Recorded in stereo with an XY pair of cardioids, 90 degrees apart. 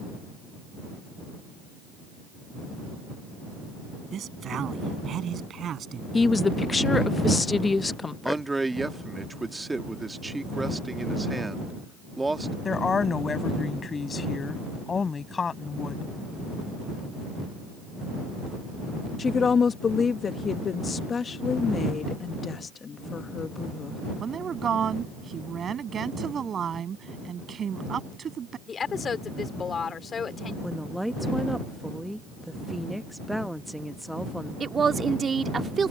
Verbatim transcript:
This valley had his past in... He was the picture of fastidious comfort. Andrei Yefimych would sit with his cheek resting in his hand, lost... There are no evergreen trees here, only cottonwood. She could almost believe that he had been specially made and destined for her beloved. When they were gone, he ran again to the lime and came up to the... The episodes of this ballad are so attentive. When the lights went up fully, the phoenix balancing itself on... It was indeed a filthy...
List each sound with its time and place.
4.1 s a man speaking: 70° right; by 6.0 s 65° right
6.1 s a woman speaking: 30° left
8.2 s a man speaking: 20° right
12.7 s a woman speaking: 40° left
19.2 s a woman speaking: 50° left
24.2 s a woman speaking: 55° right
28.7 s a woman speaking: 50° left
30.6 s a woman speaking: straight ahead
34.6 s a woman speaking: 45° right